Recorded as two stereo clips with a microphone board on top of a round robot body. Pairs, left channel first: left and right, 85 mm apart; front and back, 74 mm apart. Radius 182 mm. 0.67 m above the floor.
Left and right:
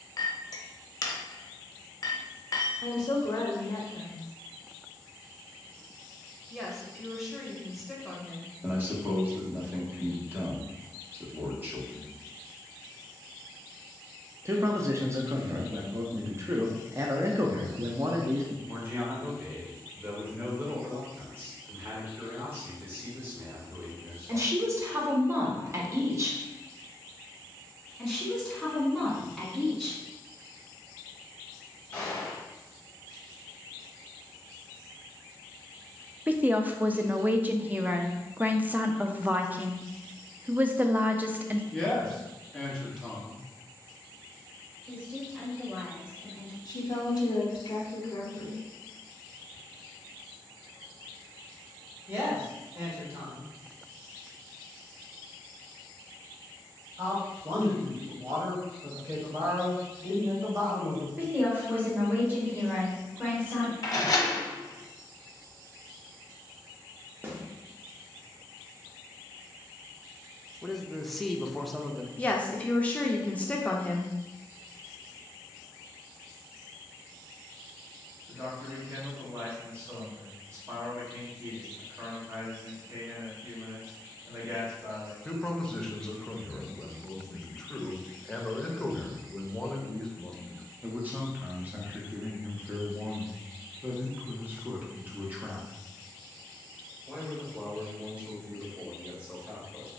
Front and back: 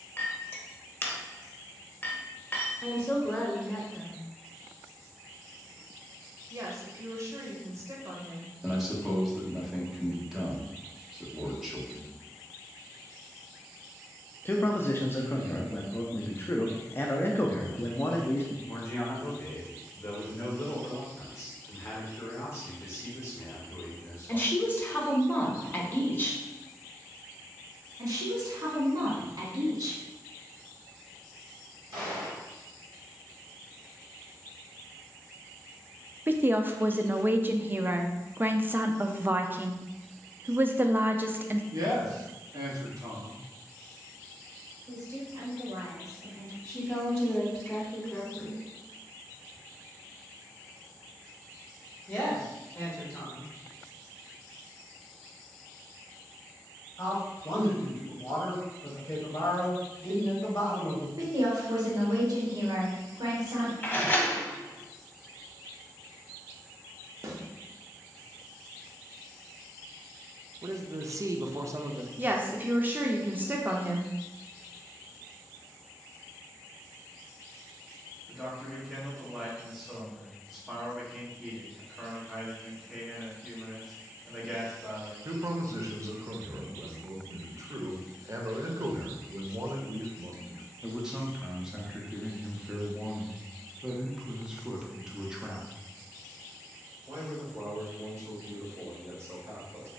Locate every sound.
0.2 s a clink: 55° left, 0.7 m
2.8 s a woman speaking: 60° left, 0.7 m
6.5 s a woman speaking: straight behind, 1.2 m
8.6 s a man speaking: 100° right, 1.1 m
14.4 s a man speaking: 50° right, 0.6 m
18.6 s a man speaking: 35° right, 1.0 m
24.3 s a woman speaking: 55° right, 1.1 m
28.0 s a woman speaking: 175° right, 1.9 m
31.9 s a gunshot: 150° left, 0.6 m
36.3 s a woman speaking: 145° right, 0.5 m
41.7 s a man speaking: straight behind, 1.9 m
44.9 s a woman speaking: 160° right, 1.5 m
46.6 s a woman speaking: 70° left, 0.8 m
52.1 s a man speaking: 60° right, 1.4 m
57.0 s a man speaking: 50° right, 1.3 m
61.2 s a woman speaking: 155° right, 1.6 m
63.8 s a door slam: 55° left, 0.9 m
67.2 s a snare drum: 150° right, 1.0 m
70.6 s a man speaking: straight behind, 0.6 m
72.2 s a woman speaking: 145° left, 0.6 m
78.3 s a man speaking: 95° right, 1.3 m
85.2 s a man speaking: 170° left, 0.8 m
90.8 s a man speaking: 115° right, 0.8 m
97.1 s a man speaking: 160° right, 1.5 m